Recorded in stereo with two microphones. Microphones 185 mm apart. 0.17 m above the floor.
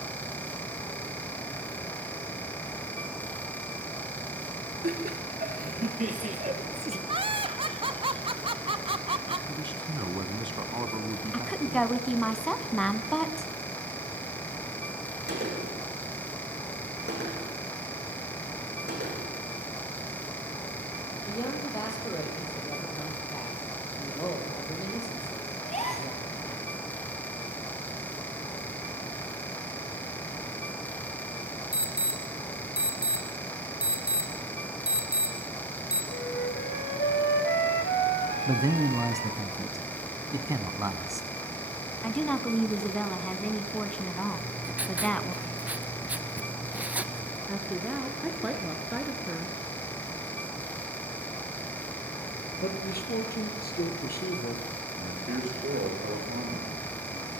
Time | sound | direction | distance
4.8 | laughter | 55° right (ahead or behind) | 3.5 m
7.1 | laughter | 30° right (ahead or behind) | 1.3 m
9.5 | a man speaking | 25° right (ahead or behind) | 1.6 m
11.3 | a woman speaking | 5° left (ahead or behind) | 1.4 m
15.3 | a gunshot | 65° right (ahead or behind) | 8 m
21.3 | a man speaking | 20° left (ahead or behind) | 6.5 m
25.6 | a gasp | 35° left (ahead or behind) | 4 m
31.7 | an alarm | 60° left (ahead or behind) | 5 m
36.1 | a flute | 85° left | 7 m
38.5 | a man speaking | 20° right (ahead or behind) | 1.2 m
42.0 | a woman speaking | 5° left (ahead or behind) | 1.8 m
44.3 | writing | 10° right (ahead or behind) | 1.2 m
47.5 | a woman speaking | 5° right (ahead or behind) | 2.5 m
52.6 | a man speaking | 55° left (ahead or behind) | 4 m
55.0 | a man speaking | 80° right | 8 m